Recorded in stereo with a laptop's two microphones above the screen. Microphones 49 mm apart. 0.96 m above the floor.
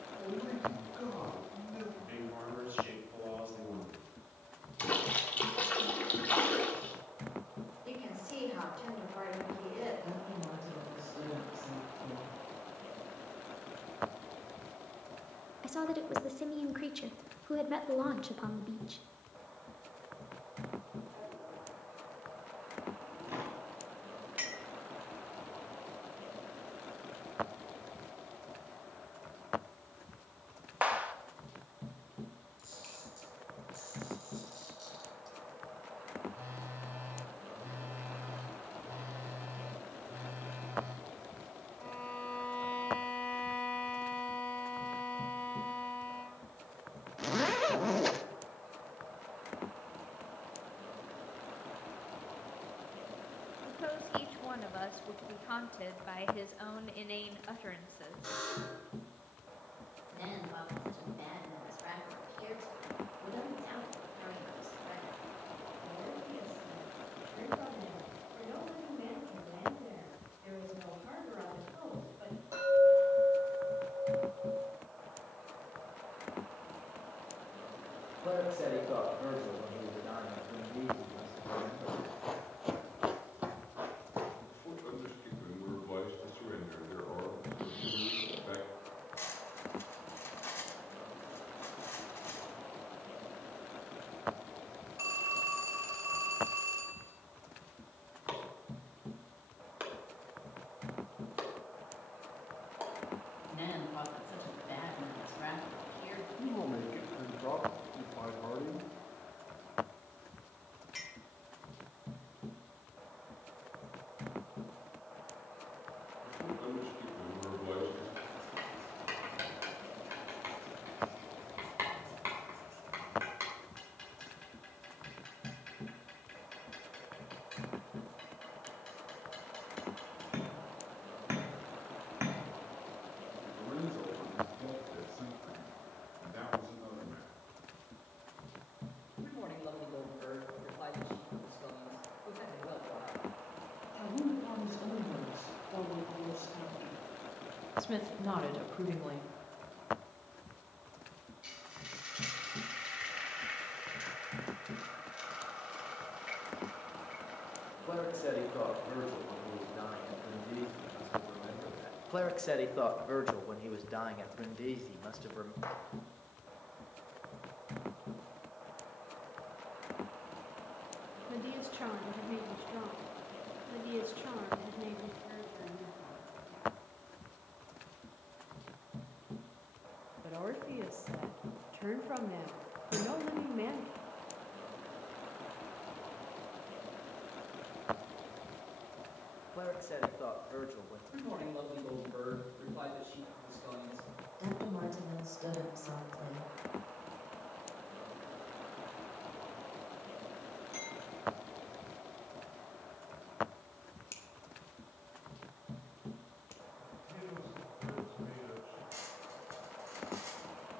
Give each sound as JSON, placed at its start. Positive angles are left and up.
{"t": 0.2, "sound": "a man speaking", "side_deg": -20, "distance_m": 3.5}
{"t": 2.0, "sound": "a man speaking", "side_deg": -40, "distance_m": 5.0}
{"t": 4.8, "sound": "a splash", "side_deg": 30, "distance_m": 1.3}
{"t": 7.8, "sound": "a woman speaking", "side_deg": -15, "distance_m": 3.0}
{"t": 10.0, "sound": "a woman speaking", "side_deg": -70, "distance_m": 1.7}
{"t": 15.6, "sound": "a woman speaking", "side_deg": -10, "distance_m": 0.8}
{"t": 21.1, "sound": "a drawer", "side_deg": -55, "distance_m": 2.5}
{"t": 24.4, "sound": "a clink", "side_deg": -35, "distance_m": 1.3}
{"t": 30.8, "sound": "a clap", "side_deg": -30, "distance_m": 0.9}
{"t": 32.6, "sound": "a camera shutter", "side_deg": -5, "distance_m": 3.5}
{"t": 36.3, "sound": "a phone buzzing", "side_deg": -60, "distance_m": 1.4}
{"t": 41.8, "sound": "a violin", "side_deg": 25, "distance_m": 0.9}
{"t": 47.2, "sound": "a zipper", "side_deg": 0, "distance_m": 0.7}
{"t": 53.7, "sound": "a woman speaking", "side_deg": 35, "distance_m": 0.7}
{"t": 58.2, "sound": "a buzzer", "side_deg": 5, "distance_m": 3.5}
{"t": 60.1, "sound": "a woman speaking", "side_deg": -60, "distance_m": 5.5}
{"t": 65.8, "sound": "a woman speaking", "side_deg": -50, "distance_m": 4.0}
{"t": 72.5, "sound": "a chime", "side_deg": -75, "distance_m": 5.0}
{"t": 78.2, "sound": "a man speaking", "side_deg": -25, "distance_m": 1.5}
{"t": 81.5, "sound": "running footsteps", "side_deg": 30, "distance_m": 1.3}
{"t": 84.5, "sound": "a man speaking", "side_deg": 60, "distance_m": 2.5}
{"t": 87.6, "sound": "a squeak", "side_deg": 25, "distance_m": 0.6}
{"t": 89.2, "sound": "cutlery clinking", "side_deg": 55, "distance_m": 1.2}
{"t": 95.0, "sound": "a phone ringing", "side_deg": -80, "distance_m": 1.6}
{"t": 98.3, "sound": "chopping", "side_deg": -40, "distance_m": 2.5}
{"t": 103.5, "sound": "a woman speaking", "side_deg": 50, "distance_m": 2.5}
{"t": 106.4, "sound": "a man speaking", "side_deg": 55, "distance_m": 1.4}
{"t": 111.0, "sound": "a clink", "side_deg": -5, "distance_m": 1.1}
{"t": 116.2, "sound": "a man speaking", "side_deg": -45, "distance_m": 5.0}
{"t": 118.2, "sound": "writing", "side_deg": -65, "distance_m": 3.0}
{"t": 123.8, "sound": "ticking", "side_deg": 10, "distance_m": 3.5}
{"t": 130.3, "sound": "hammering", "side_deg": -65, "distance_m": 1.5}
{"t": 133.4, "sound": "a man speaking", "side_deg": -65, "distance_m": 5.0}
{"t": 139.2, "sound": "a man speaking", "side_deg": 50, "distance_m": 2.5}
{"t": 143.9, "sound": "a woman speaking", "side_deg": 70, "distance_m": 2.5}
{"t": 147.8, "sound": "a woman speaking", "side_deg": -10, "distance_m": 1.1}
{"t": 151.4, "sound": "frying", "side_deg": -25, "distance_m": 2.0}
{"t": 157.8, "sound": "a man speaking", "side_deg": 35, "distance_m": 1.6}
{"t": 162.1, "sound": "a man speaking", "side_deg": 10, "distance_m": 0.8}
{"t": 165.6, "sound": "a gunshot", "side_deg": 60, "distance_m": 0.7}
{"t": 171.3, "sound": "a woman speaking", "side_deg": -40, "distance_m": 1.0}
{"t": 175.2, "sound": "a woman speaking", "side_deg": 50, "distance_m": 2.5}
{"t": 180.2, "sound": "a woman speaking", "side_deg": -55, "distance_m": 0.9}
{"t": 182.9, "sound": "breaking glass", "side_deg": -45, "distance_m": 4.5}
{"t": 189.5, "sound": "a man speaking", "side_deg": 50, "distance_m": 1.0}
{"t": 191.1, "sound": "a man speaking", "side_deg": -50, "distance_m": 4.0}
{"t": 194.4, "sound": "a woman speaking", "side_deg": -75, "distance_m": 3.0}
{"t": 200.7, "sound": "a clink", "side_deg": -75, "distance_m": 6.0}
{"t": 204.1, "sound": "a finger snap", "side_deg": 65, "distance_m": 1.1}
{"t": 206.8, "sound": "a man speaking", "side_deg": -65, "distance_m": 6.0}
{"t": 208.9, "sound": "cutlery clinking", "side_deg": -75, "distance_m": 3.0}